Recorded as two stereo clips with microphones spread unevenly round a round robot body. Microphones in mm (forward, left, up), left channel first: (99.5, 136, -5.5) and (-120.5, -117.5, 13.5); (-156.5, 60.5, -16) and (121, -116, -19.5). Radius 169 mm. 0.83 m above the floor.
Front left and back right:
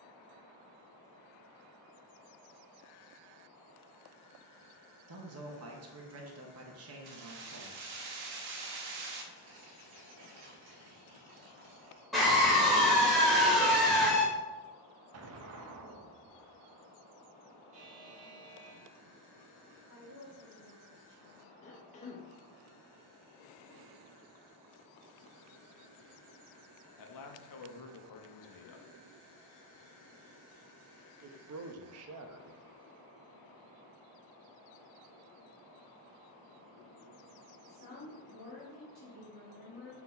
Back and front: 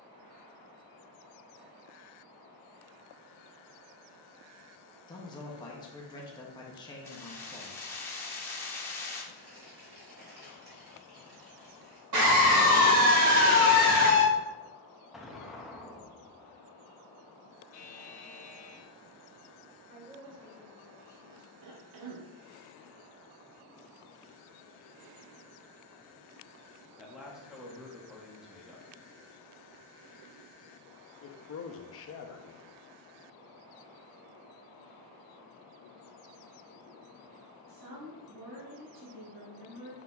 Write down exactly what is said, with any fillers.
Some zoophytes were dredged up by the chain of unsolved. At last, however, the bargain was made up. It froze and shattered. Some worthy to be remembered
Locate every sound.
5.1 s a man speaking: 140° right, 1.2 m
7.0 s keys jangling: 130° right, 1.4 m
9.3 s tearing paper: 80° right, 3 m
12.1 s a scream: 40° right, 3 m
15.1 s an explosion: 120° right, 0.8 m
17.7 s a buzzer: 165° left, 1.5 m
19.9 s a woman speaking: 100° right, 2.5 m
21.6 s a cough: 15° right, 0.5 m
27.0 s a man speaking: 55° left, 1.0 m
31.2 s a man speaking: 170° right, 0.8 m
37.7 s a woman speaking: 10° right, 2 m